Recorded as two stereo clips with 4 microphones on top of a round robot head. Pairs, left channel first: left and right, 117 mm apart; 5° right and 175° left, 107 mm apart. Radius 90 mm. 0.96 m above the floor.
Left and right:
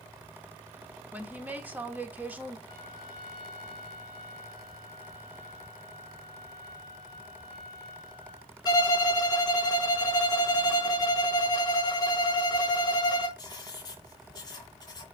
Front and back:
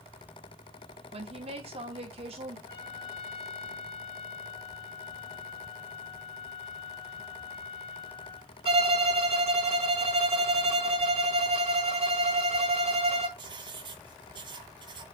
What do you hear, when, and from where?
1.1 s a woman speaking: 165° right, 2.0 m
2.7 s a trumpet: 25° left, 2.5 m
8.7 s a violin: 145° left, 1.7 m
13.4 s writing: 140° left, 1.4 m